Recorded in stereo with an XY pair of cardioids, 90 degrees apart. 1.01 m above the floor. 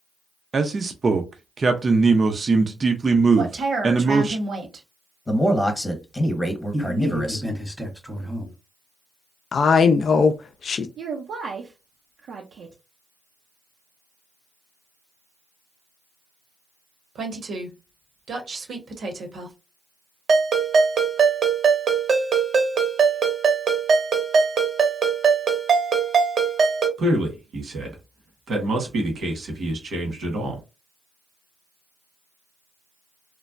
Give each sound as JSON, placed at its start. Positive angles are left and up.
{"t": 0.5, "sound": "a man speaking", "azimuth_deg": -40, "distance_m": 0.5}
{"t": 3.4, "sound": "a woman speaking", "azimuth_deg": -65, "distance_m": 1.2}
{"t": 5.3, "sound": "a man speaking", "azimuth_deg": 20, "distance_m": 1.1}
{"t": 6.7, "sound": "a man speaking", "azimuth_deg": -5, "distance_m": 0.9}
{"t": 9.5, "sound": "a woman speaking", "azimuth_deg": 55, "distance_m": 0.5}
{"t": 11.0, "sound": "a woman speaking", "azimuth_deg": -70, "distance_m": 0.6}
{"t": 17.1, "sound": "a woman speaking", "azimuth_deg": -65, "distance_m": 1.0}
{"t": 20.3, "sound": "a ringtone", "azimuth_deg": -55, "distance_m": 0.9}
{"t": 27.0, "sound": "a man speaking", "azimuth_deg": -70, "distance_m": 1.4}